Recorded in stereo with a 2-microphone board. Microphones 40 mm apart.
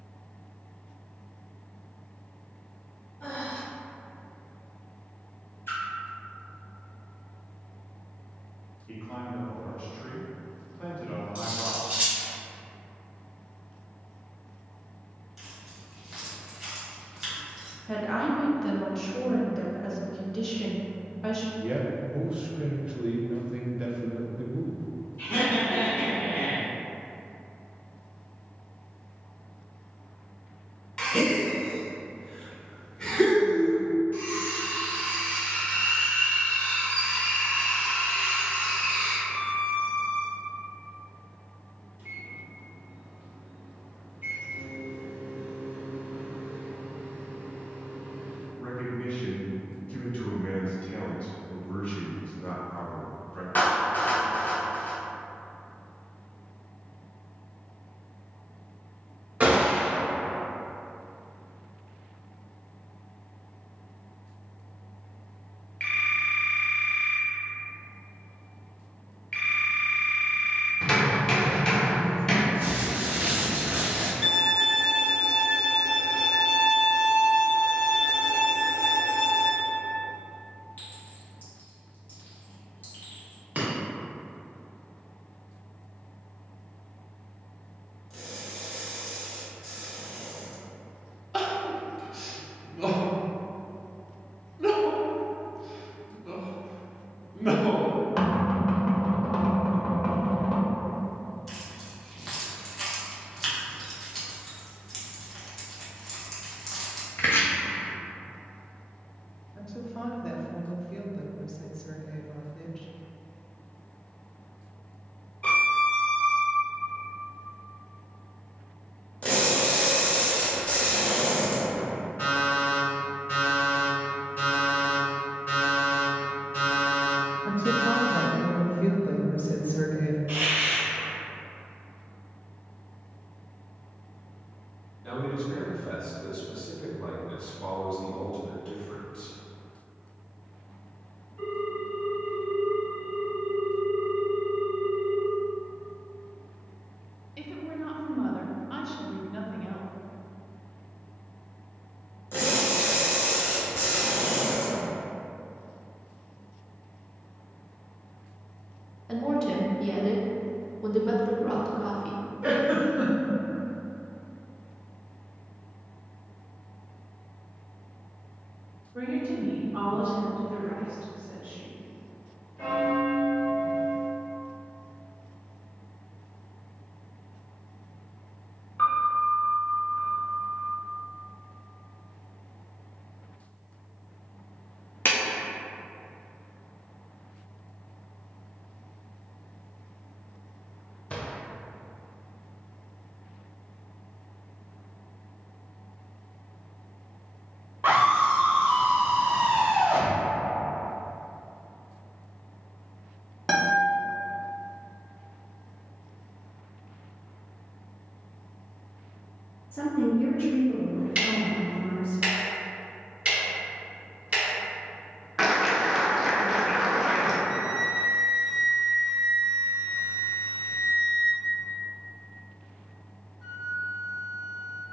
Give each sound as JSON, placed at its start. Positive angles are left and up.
{"t": 3.2, "sound": "breathing", "side_deg": 40, "distance_m": 1.4}
{"t": 5.7, "sound": "a splash", "side_deg": 75, "distance_m": 1.6}
{"t": 8.9, "sound": "a man speaking", "side_deg": 35, "distance_m": 1.2}
{"t": 11.3, "sound": "cutlery clinking", "side_deg": -40, "distance_m": 1.1}
{"t": 15.4, "sound": "keys jangling", "side_deg": 0, "distance_m": 1.4}
{"t": 17.9, "sound": "a woman speaking", "side_deg": 10, "distance_m": 0.7}
{"t": 21.6, "sound": "a man speaking", "side_deg": -25, "distance_m": 0.6}
{"t": 25.2, "sound": "laughter", "side_deg": 60, "distance_m": 1.9}
{"t": 31.0, "sound": "a gasp", "side_deg": 15, "distance_m": 0.7}
{"t": 34.1, "sound": "cutlery clinking", "side_deg": 50, "distance_m": 1.4}
{"t": 39.3, "sound": "a violin", "side_deg": 80, "distance_m": 0.9}
{"t": 42.0, "sound": "a microwave", "side_deg": -45, "distance_m": 1.2}
{"t": 48.6, "sound": "a man speaking", "side_deg": 40, "distance_m": 1.1}
{"t": 53.5, "sound": "a clap", "side_deg": 50, "distance_m": 0.7}
{"t": 59.4, "sound": "a gunshot", "side_deg": -45, "distance_m": 0.9}
{"t": 65.8, "sound": "a phone ringing", "side_deg": 20, "distance_m": 0.7}
{"t": 70.8, "sound": "hammering", "side_deg": 20, "distance_m": 0.6}
{"t": 72.5, "sound": "crumpling", "side_deg": -60, "distance_m": 0.9}
{"t": 74.2, "sound": "a violin", "side_deg": -5, "distance_m": 1.7}
{"t": 80.8, "sound": "a clink", "side_deg": 50, "distance_m": 1.3}
{"t": 83.5, "sound": "breaking glass", "side_deg": -40, "distance_m": 1.2}
{"t": 88.1, "sound": "crushing", "side_deg": 5, "distance_m": 1.6}
{"t": 91.3, "sound": "crying", "side_deg": 0, "distance_m": 0.6}
{"t": 98.2, "sound": "knocking", "side_deg": 5, "distance_m": 0.7}
{"t": 101.5, "sound": "keys jangling", "side_deg": 10, "distance_m": 0.9}
{"t": 107.2, "sound": "chopping", "side_deg": 75, "distance_m": 0.6}
{"t": 109.5, "sound": "a woman speaking", "side_deg": 15, "distance_m": 0.6}
{"t": 115.4, "sound": "a violin", "side_deg": 40, "distance_m": 0.6}
{"t": 119.2, "sound": "crushing", "side_deg": 35, "distance_m": 1.2}
{"t": 122.2, "sound": "an alarm clock", "side_deg": 55, "distance_m": 2.0}
{"t": 127.5, "sound": "a woman speaking", "side_deg": 55, "distance_m": 0.5}
{"t": 130.3, "sound": "a hiss", "side_deg": -60, "distance_m": 1.0}
{"t": 135.0, "sound": "a man speaking", "side_deg": 25, "distance_m": 1.6}
{"t": 141.4, "sound": "a ringtone", "side_deg": 70, "distance_m": 1.8}
{"t": 147.4, "sound": "a woman speaking", "side_deg": 10, "distance_m": 0.6}
{"t": 152.3, "sound": "crushing", "side_deg": 80, "distance_m": 1.4}
{"t": 159.1, "sound": "a woman speaking", "side_deg": 15, "distance_m": 0.7}
{"t": 162.4, "sound": "a giggle", "side_deg": -35, "distance_m": 0.9}
{"t": 168.9, "sound": "a woman speaking", "side_deg": -60, "distance_m": 1.2}
{"t": 172.6, "sound": "a bell", "side_deg": 50, "distance_m": 1.4}
{"t": 178.8, "sound": "a piano", "side_deg": 45, "distance_m": 0.7}
{"t": 185.1, "sound": "a clap", "side_deg": 60, "distance_m": 0.6}
{"t": 191.1, "sound": "a gunshot", "side_deg": 30, "distance_m": 0.5}
{"t": 197.8, "sound": "a scream", "side_deg": -70, "distance_m": 0.9}
{"t": 203.5, "sound": "a guitar", "side_deg": 0, "distance_m": 0.5}
{"t": 209.7, "sound": "a woman speaking", "side_deg": 75, "distance_m": 0.8}
{"t": 211.2, "sound": "ticking", "side_deg": -35, "distance_m": 1.4}
{"t": 215.4, "sound": "a clap", "side_deg": -5, "distance_m": 0.6}
{"t": 217.5, "sound": "a flute", "side_deg": -20, "distance_m": 0.6}
{"t": 223.4, "sound": "a flute", "side_deg": -10, "distance_m": 0.9}